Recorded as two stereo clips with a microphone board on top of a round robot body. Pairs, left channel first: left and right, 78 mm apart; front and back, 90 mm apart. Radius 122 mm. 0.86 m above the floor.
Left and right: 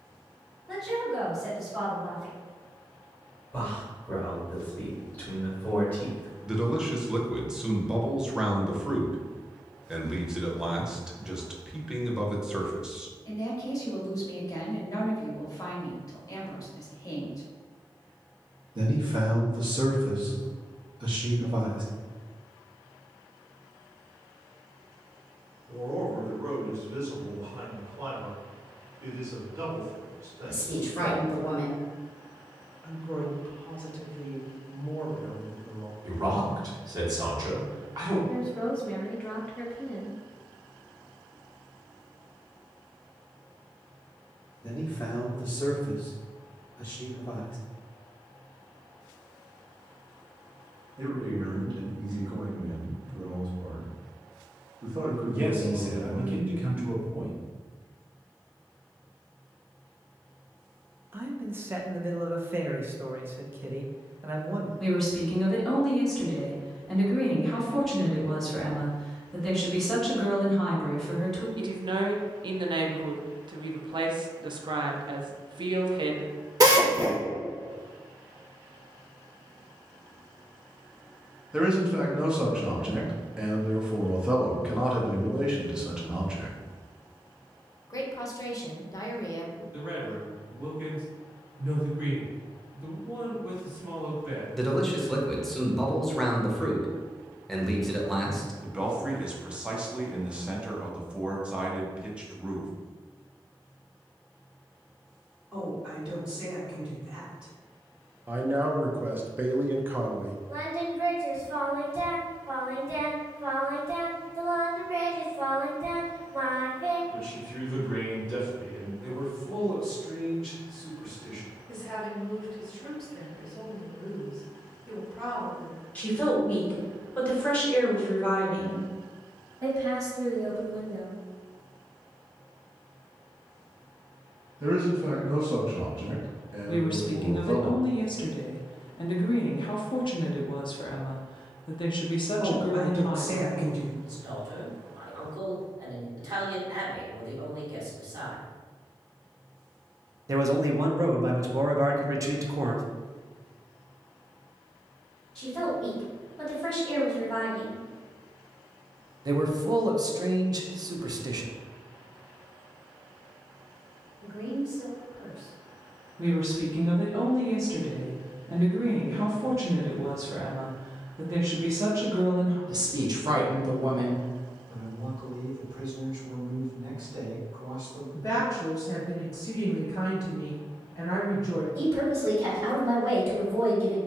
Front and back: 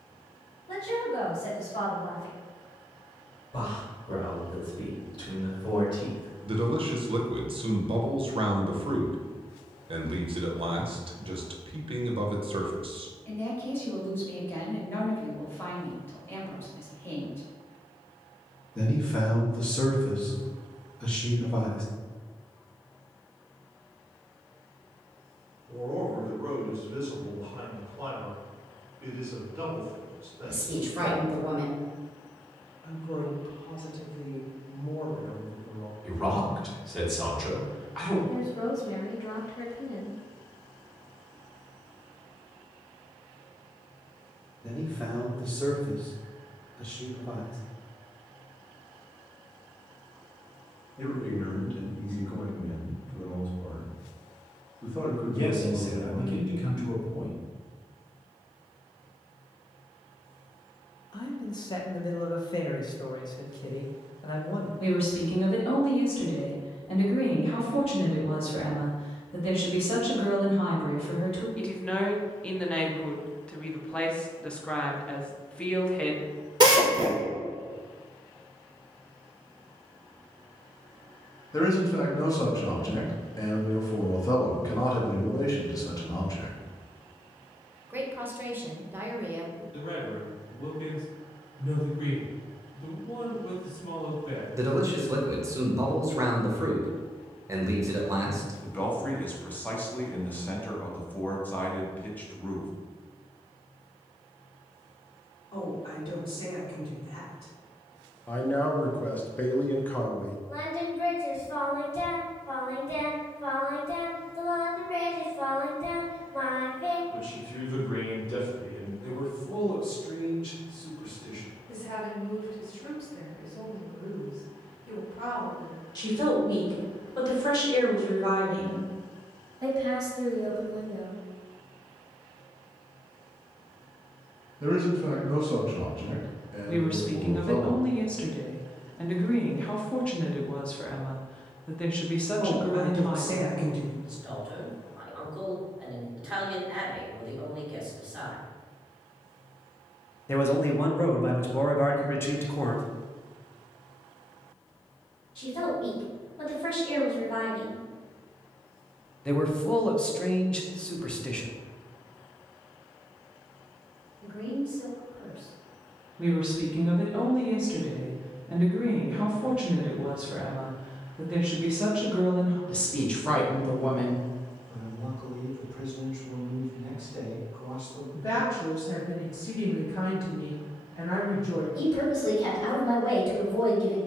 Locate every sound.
0.7 s a woman speaking: straight ahead, 1.4 m
3.5 s a man speaking: 20° left, 1.9 m
6.4 s a man speaking: 170° right, 0.5 m
13.2 s a woman speaking: 60° left, 1.1 m
18.8 s a man speaking: 80° right, 1.1 m
25.7 s a man speaking: 125° right, 1.5 m
30.5 s a woman speaking: 125° left, 0.8 m
32.8 s a woman speaking: 20° left, 0.8 m
36.0 s a man speaking: 90° right, 1.2 m
38.3 s a woman speaking: 20° left, 0.6 m
44.6 s a man speaking: 75° left, 1.1 m
51.0 s a man speaking: 70° right, 1.2 m
55.3 s a man speaking: 25° right, 1.3 m
61.1 s a man speaking: 30° right, 0.6 m
64.8 s a woman speaking: 5° left, 1.3 m
71.6 s a woman speaking: 80° right, 0.5 m
76.6 s a drill: 135° right, 0.7 m
81.5 s a man speaking: 15° right, 0.9 m
87.9 s a woman speaking: 115° left, 0.7 m
89.7 s a man speaking: 25° right, 1.7 m
94.5 s a man speaking: 175° left, 0.7 m
98.6 s a man speaking: 35° right, 0.7 m
105.5 s a woman speaking: 15° right, 1.5 m
108.3 s a man speaking: 55° right, 0.6 m
110.5 s singing: 50° right, 1.2 m
117.1 s a man speaking: 15° left, 1.5 m
119.0 s a man speaking: 10° left, 1.4 m
121.7 s a woman speaking: 10° left, 1.7 m
126.0 s a woman speaking: 20° left, 1.4 m
129.6 s a woman speaking: 130° right, 1.0 m
134.6 s a man speaking: 135° right, 1.0 m
136.7 s a woman speaking: 80° left, 0.6 m
142.4 s a woman speaking: 145° right, 0.6 m
144.0 s a man speaking: 105° right, 1.3 m
150.3 s a man speaking: 55° right, 0.6 m
155.3 s a woman speaking: 10° left, 1.6 m
159.2 s a man speaking: 80° right, 0.6 m
164.2 s a woman speaking: 70° right, 1.5 m
166.2 s a woman speaking: 105° right, 0.7 m
172.7 s a woman speaking: 75° right, 0.8 m
174.7 s a man speaking: 60° right, 1.8 m
178.1 s a woman speaking: 45° left, 1.2 m
181.8 s a woman speaking: 35° right, 1.8 m